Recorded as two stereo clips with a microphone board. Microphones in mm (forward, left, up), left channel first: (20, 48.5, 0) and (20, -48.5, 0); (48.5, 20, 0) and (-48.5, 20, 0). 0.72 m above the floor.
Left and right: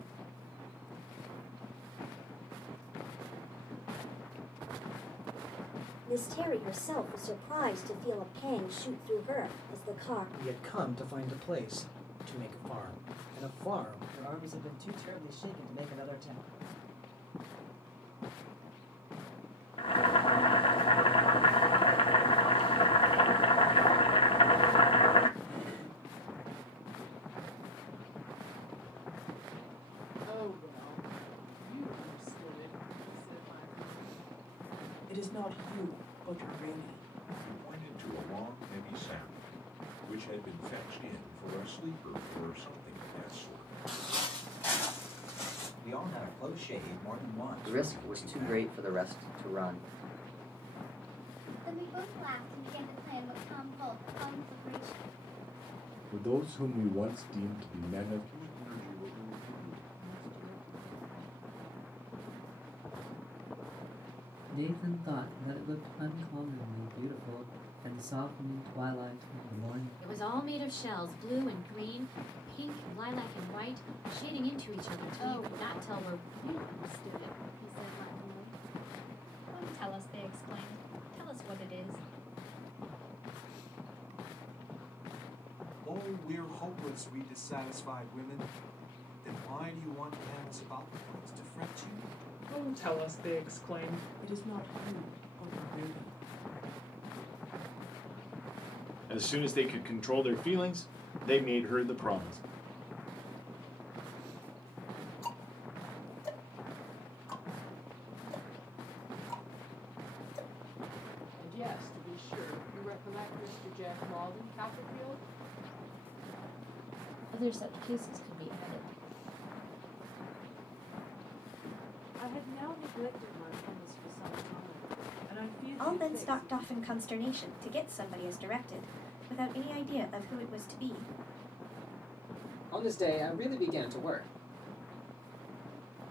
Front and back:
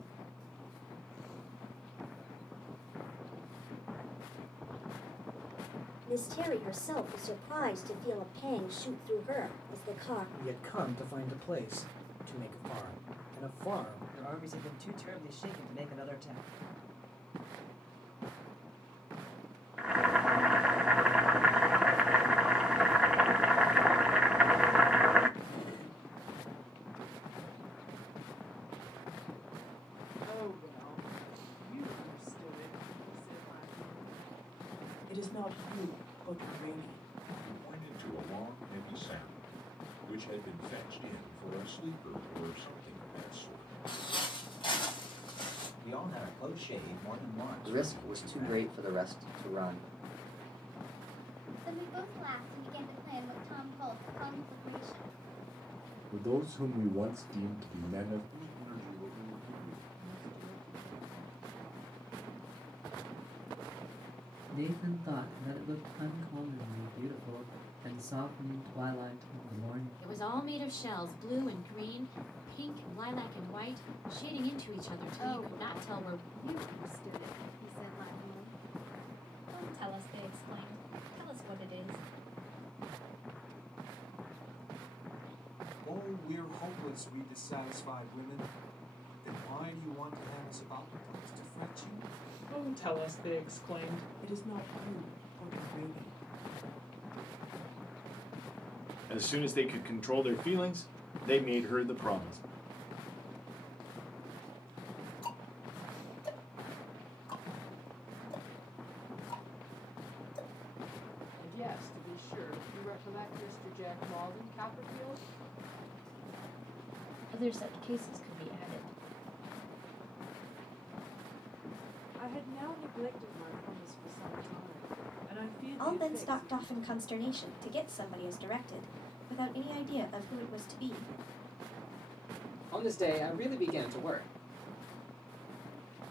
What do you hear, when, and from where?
6.1 s a woman speaking: 45° left, 2.5 m
10.3 s a man speaking: 15° left, 0.9 m
14.1 s a man speaking: 85° right, 0.8 m
19.8 s boiling: 100° left, 0.6 m
25.4 s a drawer: 20° left, 1.5 m
30.2 s a woman speaking: 50° left, 1.9 m
35.1 s a woman speaking: 30° left, 2 m
37.4 s a man speaking: 35° left, 2 m
43.9 s footsteps: straight ahead, 1.4 m; by 45.7 s 30° left, 2.5 m
45.8 s a man speaking: 30° left, 2.5 m
47.7 s a man speaking: 160° right, 1.1 m
51.6 s a woman speaking: 145° right, 1.9 m
56.1 s a man speaking: 150° right, 0.9 m
58.3 s a man speaking: 165° right, 1.2 m
64.5 s a man speaking: 130° right, 1.9 m
70.0 s a woman speaking: 50° left, 2.5 m
75.2 s a woman speaking: 60° left, 1.4 m
79.5 s a woman speaking: 175° left, 1.5 m
85.8 s a man speaking: 20° left, 1.9 m
92.5 s a woman speaking: 20° left, 2 m
94.2 s a woman speaking: 50° left, 3 m
99.1 s a man speaking: 40° left, 0.8 m
105.2 s ticking: 30° left, 2.5 m
111.4 s a woman speaking: 35° left, 0.8 m
117.3 s a woman speaking: 95° right, 0.9 m
122.2 s a woman speaking: 115° left, 1.1 m
125.8 s a woman speaking: 25° left, 1.5 m
132.7 s a man speaking: 50° left, 1.8 m